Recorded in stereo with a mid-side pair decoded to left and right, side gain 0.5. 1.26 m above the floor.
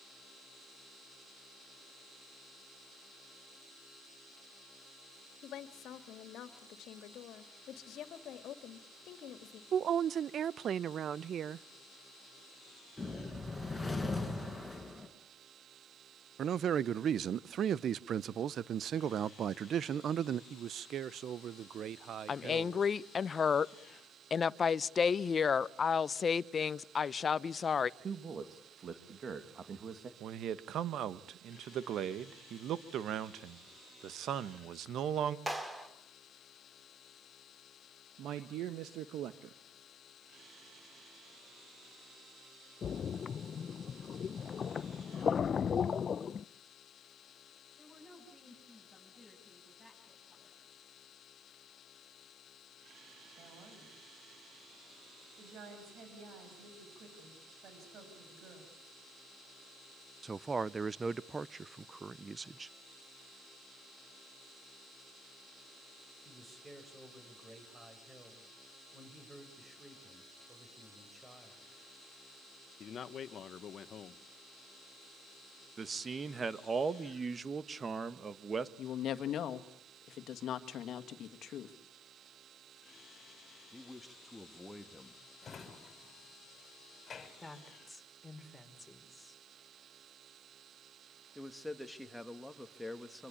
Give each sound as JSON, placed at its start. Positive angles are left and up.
{"t": 5.4, "sound": "a woman speaking", "azimuth_deg": 65, "distance_m": 2.5}
{"t": 9.7, "sound": "a woman speaking", "azimuth_deg": -55, "distance_m": 0.6}
{"t": 13.0, "sound": "a whoosh", "azimuth_deg": 10, "distance_m": 4.5}
{"t": 16.4, "sound": "a man speaking", "azimuth_deg": -55, "distance_m": 0.8}
{"t": 20.5, "sound": "a man speaking", "azimuth_deg": -55, "distance_m": 0.7}
{"t": 22.3, "sound": "a woman speaking", "azimuth_deg": 35, "distance_m": 0.8}
{"t": 28.0, "sound": "a man speaking", "azimuth_deg": -45, "distance_m": 2.0}
{"t": 30.2, "sound": "a man speaking", "azimuth_deg": -65, "distance_m": 1.3}
{"t": 35.5, "sound": "a clap", "azimuth_deg": -15, "distance_m": 3.0}
{"t": 38.2, "sound": "a man speaking", "azimuth_deg": -70, "distance_m": 1.1}
{"t": 42.8, "sound": "a splash", "azimuth_deg": 40, "distance_m": 0.5}
{"t": 47.8, "sound": "a woman speaking", "azimuth_deg": 0, "distance_m": 8.0}
{"t": 53.4, "sound": "a woman speaking", "azimuth_deg": -65, "distance_m": 8.5}
{"t": 60.2, "sound": "a man speaking", "azimuth_deg": -25, "distance_m": 0.5}
{"t": 66.2, "sound": "a man speaking", "azimuth_deg": -20, "distance_m": 6.5}
{"t": 72.8, "sound": "a man speaking", "azimuth_deg": 50, "distance_m": 1.5}
{"t": 75.8, "sound": "a man speaking", "azimuth_deg": -35, "distance_m": 1.4}
{"t": 78.8, "sound": "a woman speaking", "azimuth_deg": 55, "distance_m": 2.0}
{"t": 83.7, "sound": "a man speaking", "azimuth_deg": 5, "distance_m": 2.0}
{"t": 85.4, "sound": "a drawer", "azimuth_deg": 40, "distance_m": 3.5}
{"t": 87.4, "sound": "a woman speaking", "azimuth_deg": 5, "distance_m": 5.0}
{"t": 91.3, "sound": "a man speaking", "azimuth_deg": 5, "distance_m": 2.5}